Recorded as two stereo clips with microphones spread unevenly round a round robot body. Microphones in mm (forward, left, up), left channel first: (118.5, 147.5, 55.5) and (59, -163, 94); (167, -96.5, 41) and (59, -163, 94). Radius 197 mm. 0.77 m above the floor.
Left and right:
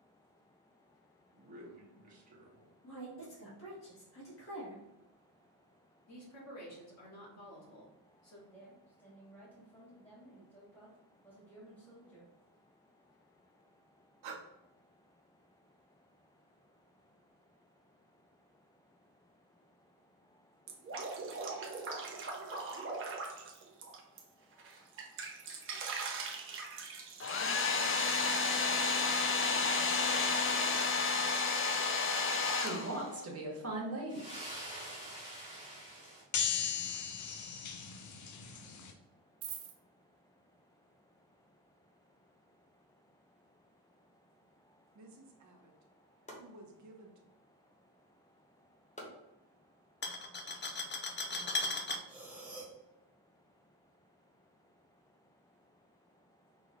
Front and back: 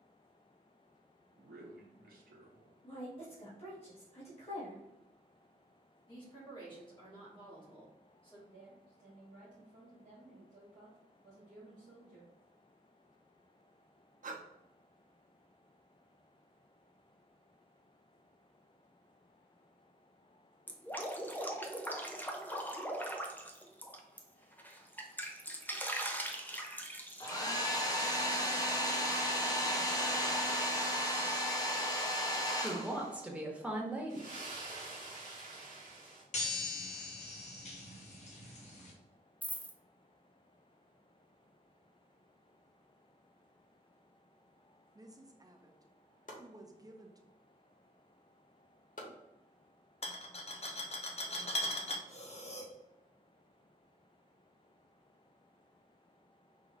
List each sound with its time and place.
1.3 s a man speaking: 170° right, 0.8 m
2.8 s a woman speaking: 35° left, 2 m
6.1 s a woman speaking: 60° left, 1.8 m
8.5 s a woman speaking: 160° left, 1.3 m
14.2 s breathing: 120° right, 0.6 m
20.7 s dripping: 55° right, 0.8 m
27.2 s a hair dryer: 45° left, 0.6 m
32.6 s a woman speaking: 55° right, 1.4 m
34.1 s a splash: 60° left, 2.0 m
36.3 s a chime: 45° left, 0.6 m
39.4 s a dropped coin: 55° right, 0.6 m
45.0 s a woman speaking: 70° right, 0.9 m
46.3 s chopping: 10° left, 1.2 m
50.0 s a rattle: 25° left, 0.6 m
52.1 s breathing: 15° right, 1.1 m